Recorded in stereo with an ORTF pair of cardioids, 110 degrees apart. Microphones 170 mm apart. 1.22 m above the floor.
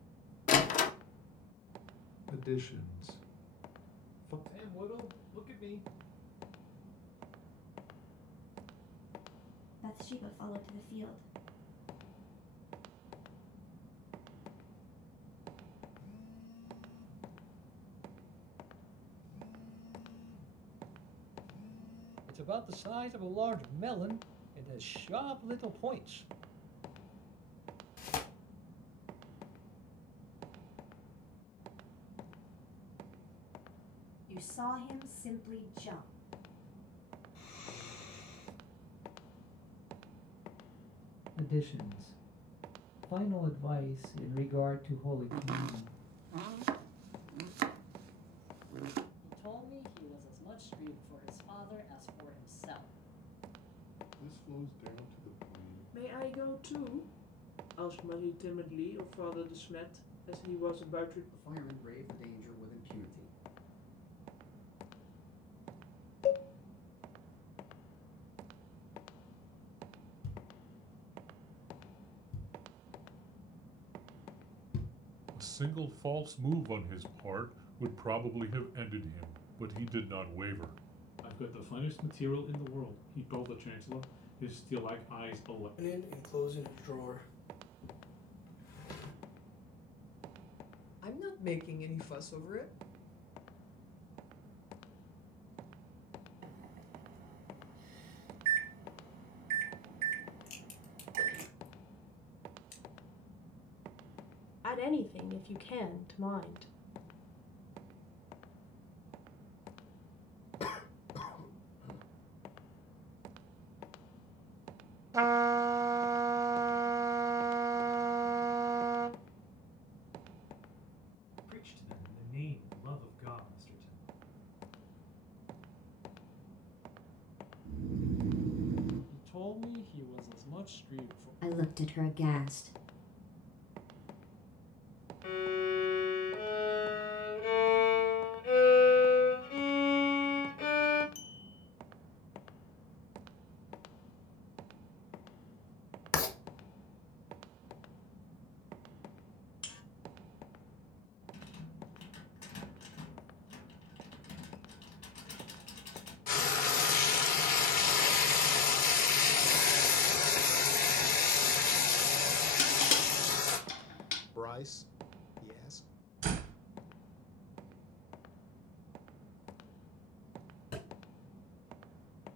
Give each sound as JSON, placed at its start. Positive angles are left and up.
{"t": 0.5, "sound": "a door slam", "azimuth_deg": 50, "distance_m": 0.5}
{"t": 2.3, "sound": "a man speaking", "azimuth_deg": 70, "distance_m": 1.1}
{"t": 4.5, "sound": "a man speaking", "azimuth_deg": 50, "distance_m": 1.4}
{"t": 9.8, "sound": "a woman speaking", "azimuth_deg": 50, "distance_m": 1.5}
{"t": 16.0, "sound": "a phone buzzing", "azimuth_deg": 65, "distance_m": 1.9}
{"t": 22.3, "sound": "a man speaking", "azimuth_deg": -40, "distance_m": 0.7}
{"t": 28.0, "sound": "tearing paper", "azimuth_deg": 55, "distance_m": 0.8}
{"t": 34.3, "sound": "a woman speaking", "azimuth_deg": 65, "distance_m": 3.0}
{"t": 37.4, "sound": "snoring", "azimuth_deg": 65, "distance_m": 1.9}
{"t": 41.4, "sound": "a man speaking", "azimuth_deg": 40, "distance_m": 1.0}
{"t": 45.3, "sound": "chopping", "azimuth_deg": -70, "distance_m": 0.5}
{"t": 49.2, "sound": "a man speaking", "azimuth_deg": 65, "distance_m": 1.9}
{"t": 54.2, "sound": "a man speaking", "azimuth_deg": 65, "distance_m": 2.5}
{"t": 55.9, "sound": "a woman speaking", "azimuth_deg": 65, "distance_m": 2.5}
{"t": 61.3, "sound": "a man speaking", "azimuth_deg": 60, "distance_m": 1.4}
{"t": 66.2, "sound": "a cowbell", "azimuth_deg": 45, "distance_m": 0.9}
{"t": 70.2, "sound": "a thud", "azimuth_deg": 60, "distance_m": 1.8}
{"t": 75.3, "sound": "a man speaking", "azimuth_deg": -25, "distance_m": 0.6}
{"t": 81.2, "sound": "a man speaking", "azimuth_deg": 45, "distance_m": 1.2}
{"t": 85.8, "sound": "a drawer", "azimuth_deg": 65, "distance_m": 1.1}
{"t": 91.0, "sound": "a woman speaking", "azimuth_deg": 60, "distance_m": 1.2}
{"t": 96.4, "sound": "a microwave", "azimuth_deg": -65, "distance_m": 1.0}
{"t": 100.5, "sound": "a crack", "azimuth_deg": 60, "distance_m": 2.5}
{"t": 104.6, "sound": "a woman speaking", "azimuth_deg": 35, "distance_m": 0.7}
{"t": 110.6, "sound": "a cough", "azimuth_deg": 35, "distance_m": 0.7}
{"t": 115.1, "sound": "a trumpet", "azimuth_deg": -20, "distance_m": 0.6}
{"t": 121.5, "sound": "a man speaking", "azimuth_deg": 65, "distance_m": 3.0}
{"t": 127.7, "sound": "snoring", "azimuth_deg": -60, "distance_m": 0.8}
{"t": 129.1, "sound": "a man speaking", "azimuth_deg": 35, "distance_m": 1.0}
{"t": 131.4, "sound": "a woman speaking", "azimuth_deg": 50, "distance_m": 0.7}
{"t": 135.2, "sound": "a violin", "azimuth_deg": 65, "distance_m": 1.4}
{"t": 141.2, "sound": "a clink", "azimuth_deg": 60, "distance_m": 0.8}
{"t": 146.1, "sound": "writing", "azimuth_deg": 60, "distance_m": 1.0}
{"t": 149.6, "sound": "a buzzer", "azimuth_deg": 25, "distance_m": 0.7}
{"t": 151.3, "sound": "a rattle", "azimuth_deg": 45, "distance_m": 1.2}
{"t": 156.3, "sound": "frying", "azimuth_deg": 60, "distance_m": 1.0}
{"t": 162.6, "sound": "crushing", "azimuth_deg": 55, "distance_m": 1.9}
{"t": 164.3, "sound": "a man speaking", "azimuth_deg": 20, "distance_m": 0.6}
{"t": 166.2, "sound": "a door slam", "azimuth_deg": -55, "distance_m": 0.8}
{"t": 170.7, "sound": "a thud", "azimuth_deg": 65, "distance_m": 3.0}